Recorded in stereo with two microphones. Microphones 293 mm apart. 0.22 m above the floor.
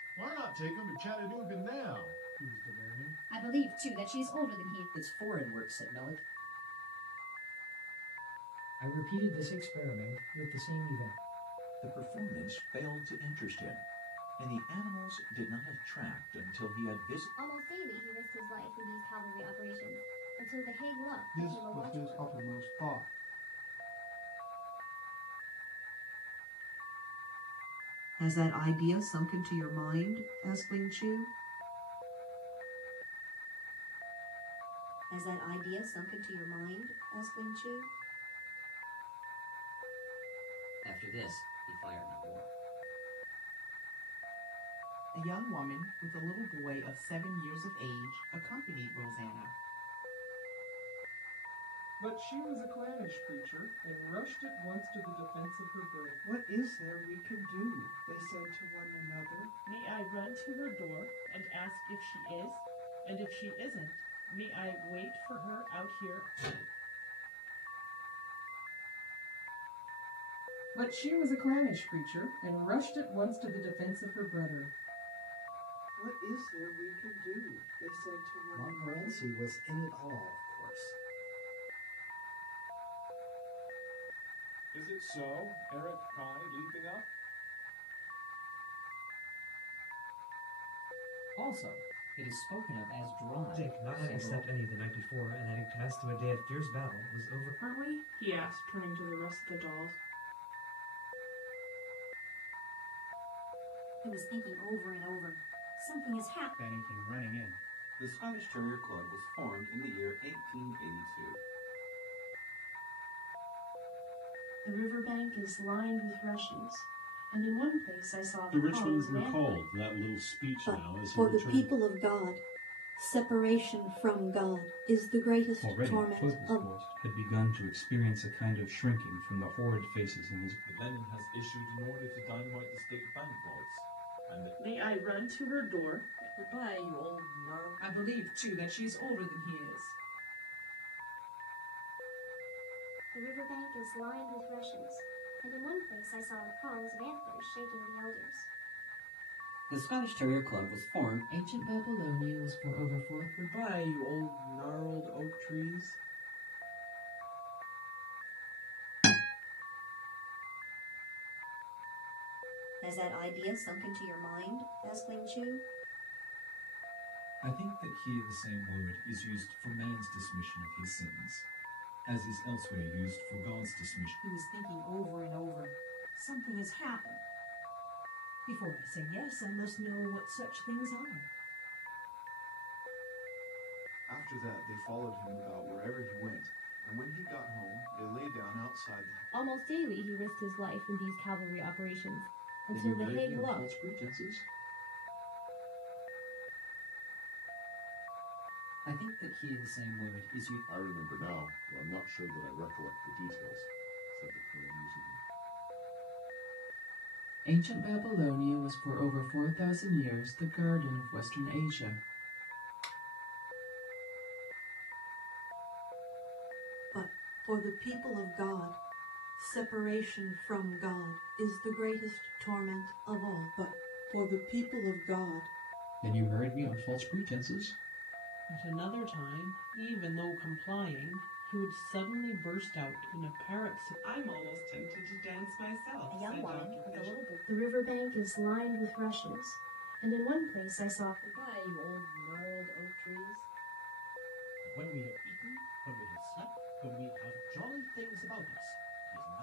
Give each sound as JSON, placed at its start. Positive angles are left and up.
{"t": 0.2, "sound": "a man speaking", "side_deg": -5, "distance_m": 2.0}
{"t": 3.3, "sound": "a woman speaking", "side_deg": -25, "distance_m": 2.0}
{"t": 4.9, "sound": "a man speaking", "side_deg": -15, "distance_m": 1.7}
{"t": 8.8, "sound": "a man speaking", "side_deg": -45, "distance_m": 1.4}
{"t": 11.8, "sound": "a man speaking", "side_deg": 10, "distance_m": 1.0}
{"t": 17.4, "sound": "a woman speaking", "side_deg": -10, "distance_m": 1.8}
{"t": 21.3, "sound": "a man speaking", "side_deg": 20, "distance_m": 1.2}
{"t": 28.2, "sound": "a woman speaking", "side_deg": -5, "distance_m": 2.0}
{"t": 35.1, "sound": "a woman speaking", "side_deg": -20, "distance_m": 1.8}
{"t": 40.8, "sound": "a man speaking", "side_deg": -5, "distance_m": 1.8}
{"t": 45.1, "sound": "a woman speaking", "side_deg": -5, "distance_m": 2.0}
{"t": 52.0, "sound": "a woman speaking", "side_deg": -20, "distance_m": 1.1}
{"t": 56.2, "sound": "a woman speaking", "side_deg": -25, "distance_m": 1.0}
{"t": 59.7, "sound": "a woman speaking", "side_deg": 25, "distance_m": 1.0}
{"t": 66.4, "sound": "a microwave", "side_deg": -25, "distance_m": 2.0}
{"t": 70.8, "sound": "a woman speaking", "side_deg": 15, "distance_m": 1.9}
{"t": 76.0, "sound": "a woman speaking", "side_deg": -15, "distance_m": 1.8}
{"t": 78.5, "sound": "a man speaking", "side_deg": 5, "distance_m": 1.8}
{"t": 84.7, "sound": "a man speaking", "side_deg": 5, "distance_m": 1.2}
{"t": 91.4, "sound": "a man speaking", "side_deg": 25, "distance_m": 1.2}
{"t": 93.5, "sound": "a man speaking", "side_deg": -5, "distance_m": 1.8}
{"t": 97.6, "sound": "a woman speaking", "side_deg": -40, "distance_m": 1.3}
{"t": 104.0, "sound": "a woman speaking", "side_deg": 5, "distance_m": 1.5}
{"t": 106.6, "sound": "a man speaking", "side_deg": -30, "distance_m": 1.3}
{"t": 108.0, "sound": "a man speaking", "side_deg": -5, "distance_m": 1.4}
{"t": 114.7, "sound": "a woman speaking", "side_deg": -25, "distance_m": 2.0}
{"t": 118.5, "sound": "a man speaking", "side_deg": -20, "distance_m": 1.8}
{"t": 120.7, "sound": "a woman speaking", "side_deg": -25, "distance_m": 1.1}
{"t": 125.6, "sound": "a man speaking", "side_deg": 15, "distance_m": 1.9}
{"t": 130.7, "sound": "a man speaking", "side_deg": -10, "distance_m": 1.3}
{"t": 134.6, "sound": "a woman speaking", "side_deg": -10, "distance_m": 1.7}
{"t": 136.4, "sound": "a woman speaking", "side_deg": 10, "distance_m": 1.2}
{"t": 137.8, "sound": "a woman speaking", "side_deg": -25, "distance_m": 1.7}
{"t": 143.1, "sound": "a woman speaking", "side_deg": -20, "distance_m": 1.8}
{"t": 149.7, "sound": "a man speaking", "side_deg": -30, "distance_m": 1.2}
{"t": 151.3, "sound": "a woman speaking", "side_deg": -30, "distance_m": 1.8}
{"t": 153.4, "sound": "a woman speaking", "side_deg": 10, "distance_m": 1.4}
{"t": 159.0, "sound": "a guitar", "side_deg": 25, "distance_m": 1.4}
{"t": 162.8, "sound": "a woman speaking", "side_deg": -20, "distance_m": 1.1}
{"t": 167.4, "sound": "a man speaking", "side_deg": -30, "distance_m": 1.9}
{"t": 174.2, "sound": "a woman speaking", "side_deg": 10, "distance_m": 1.5}
{"t": 178.5, "sound": "a woman speaking", "side_deg": 20, "distance_m": 2.0}
{"t": 184.1, "sound": "a man speaking", "side_deg": 0, "distance_m": 1.7}
{"t": 189.3, "sound": "a woman speaking", "side_deg": 25, "distance_m": 1.1}
{"t": 192.7, "sound": "a man speaking", "side_deg": -15, "distance_m": 1.5}
{"t": 198.8, "sound": "a man speaking", "side_deg": -10, "distance_m": 1.7}
{"t": 200.7, "sound": "a man speaking", "side_deg": 10, "distance_m": 1.2}
{"t": 207.4, "sound": "a woman speaking", "side_deg": -25, "distance_m": 1.5}
{"t": 212.8, "sound": "a finger snap", "side_deg": -40, "distance_m": 1.2}
{"t": 216.9, "sound": "a woman speaking", "side_deg": 0, "distance_m": 1.8}
{"t": 223.6, "sound": "a woman speaking", "side_deg": -40, "distance_m": 1.2}
{"t": 226.0, "sound": "a man speaking", "side_deg": 25, "distance_m": 1.5}
{"t": 228.5, "sound": "a woman speaking", "side_deg": 25, "distance_m": 1.0}
{"t": 234.0, "sound": "a woman speaking", "side_deg": -20, "distance_m": 2.0}
{"t": 236.1, "sound": "a woman speaking", "side_deg": -5, "distance_m": 1.0}
{"t": 237.5, "sound": "a woman speaking", "side_deg": -40, "distance_m": 1.4}
{"t": 241.2, "sound": "a woman speaking", "side_deg": -25, "distance_m": 1.5}
{"t": 244.6, "sound": "a man speaking", "side_deg": -15, "distance_m": 2.5}